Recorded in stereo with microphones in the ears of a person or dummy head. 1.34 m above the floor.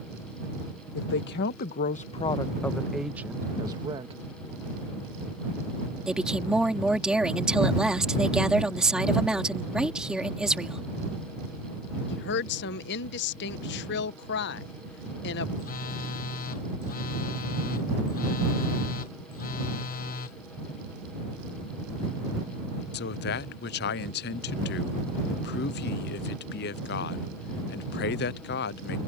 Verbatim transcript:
If they count the gross product of an agent as rent... They became more and more daring until at last they gathered on the side of a mountain right here in Israel. We heard some indistinct shrill cry and a... So that which I intend to do, prove ye if it be of God, and pray that God make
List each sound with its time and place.
0.9 s a woman speaking: 65° left (ahead or behind); by 4.2 s 25° right (ahead or behind)
6.1 s a woman speaking: 5° right (ahead or behind)
12.1 s a woman speaking: 60° left (ahead or behind)
15.6 s a phone buzzing: 45° left (ahead or behind)
22.9 s a man speaking: 50° left (ahead or behind)